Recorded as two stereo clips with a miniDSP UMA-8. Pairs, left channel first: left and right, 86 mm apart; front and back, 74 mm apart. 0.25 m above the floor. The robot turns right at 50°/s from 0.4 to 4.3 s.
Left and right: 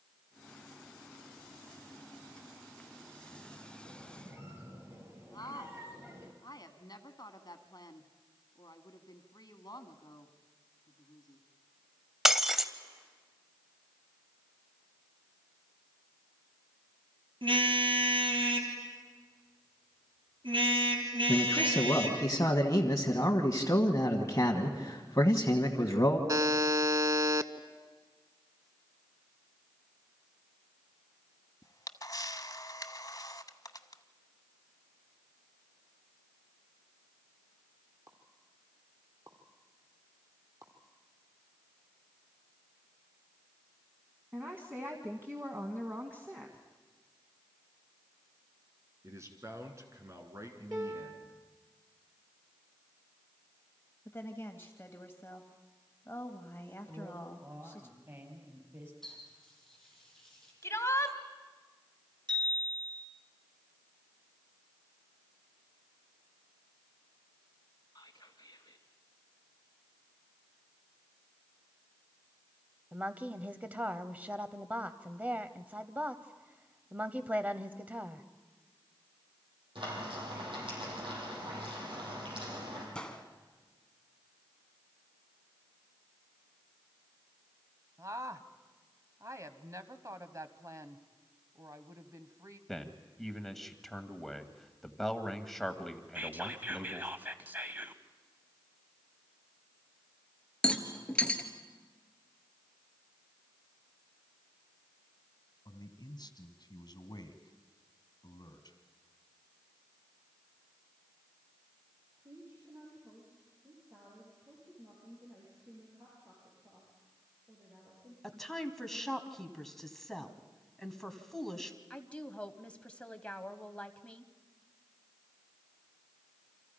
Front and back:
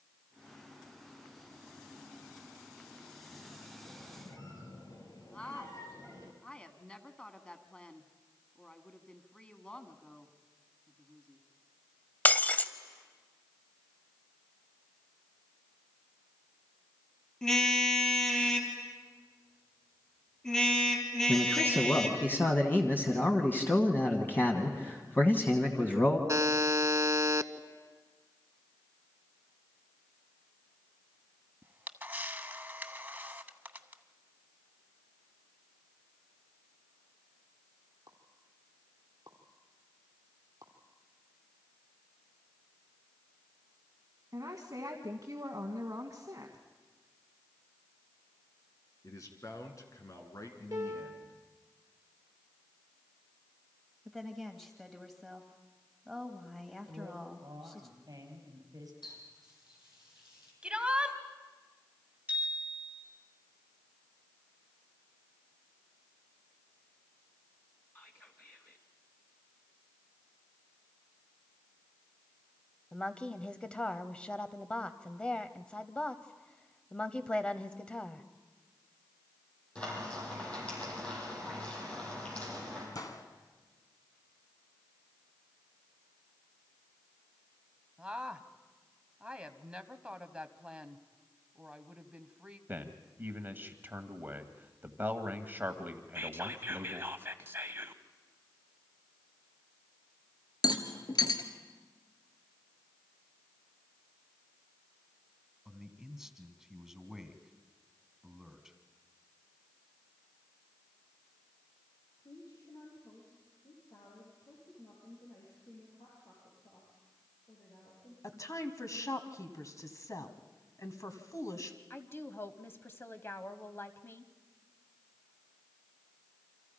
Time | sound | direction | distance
3.8 | a squeak | 55° right | 4 m
5.3 | a woman speaking | 70° left | 1.7 m
12.2 | breaking glass | 10° right | 0.8 m
17.4 | a car horn | 85° right | 2.5 m
21.3 | a man speaking | 50° left | 1.6 m
26.3 | a buzzer | 135° right | 0.6 m
31.6 | a camera shutter | 120° left | 1.0 m
38.1 | a pop | 145° right | 3.5 m
44.3 | a woman speaking | 145° right | 1.7 m
49.0 | a man speaking | 40° right | 3.5 m
50.7 | a piano | 145° right | 4 m
54.0 | a woman speaking | 80° left | 1.7 m
56.9 | a man speaking | 145° right | 5 m
59.0 | a running tap | 5° left | 6 m
60.6 | a shout | 115° left | 1.9 m
62.3 | a bicycle bell | 115° right | 4.5 m
68.0 | whispering | 55° left | 1.8 m
72.9 | a woman speaking | 50° right | 1.0 m
79.8 | frying | 75° right | 7.5 m
83.0 | a gunshot | 15° left | 2 m
88.0 | a woman speaking | 110° right | 1.3 m
92.7 | a man speaking | 175° left | 1.4 m
96.2 | whispering | 145° right | 1.2 m
100.6 | a rattle | 15° left | 1.7 m
105.7 | a man speaking | 95° left | 1.9 m
112.2 | a woman speaking | 30° right | 7.5 m
118.2 | a woman speaking | 5° left | 1.8 m
121.9 | a woman speaking | 25° left | 1.2 m